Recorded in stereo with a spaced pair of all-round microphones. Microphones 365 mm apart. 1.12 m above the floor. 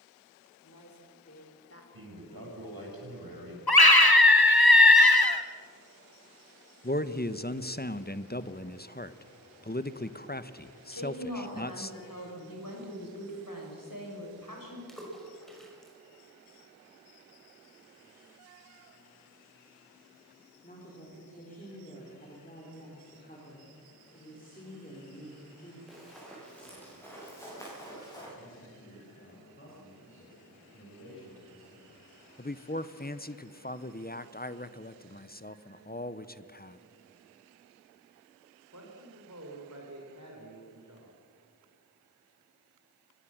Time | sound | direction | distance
0.6 | a woman speaking | 55° left (ahead or behind) | 4 m
1.9 | a man speaking | 75° right (ahead or behind) | 9 m
3.7 | a scream | 80° left | 1.7 m
6.8 | a man speaking | 25° left (ahead or behind) | 0.8 m
10.9 | a woman speaking | 60° left (ahead or behind) | 6.5 m
14.9 | a splash | centre (ahead or behind) | 6 m
20.6 | a woman speaking | 20° left (ahead or behind) | 4 m
25.9 | running footsteps | centre (ahead or behind) | 9 m
28.4 | a man speaking | 35° left (ahead or behind) | 5 m
32.4 | a man speaking | 25° left (ahead or behind) | 0.8 m
38.7 | a man speaking | 50° right (ahead or behind) | 3.5 m